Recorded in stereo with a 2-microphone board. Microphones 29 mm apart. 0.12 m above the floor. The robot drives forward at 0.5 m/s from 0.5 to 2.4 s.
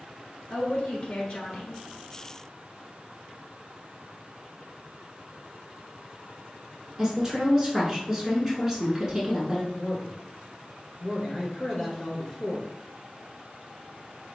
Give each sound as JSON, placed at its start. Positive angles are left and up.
{"t": 0.5, "sound": "a woman speaking", "side_deg": 40, "distance_m": 1.4}
{"t": 7.0, "sound": "a woman speaking", "side_deg": -15, "distance_m": 1.1}
{"t": 9.8, "sound": "a man speaking", "side_deg": 10, "distance_m": 1.4}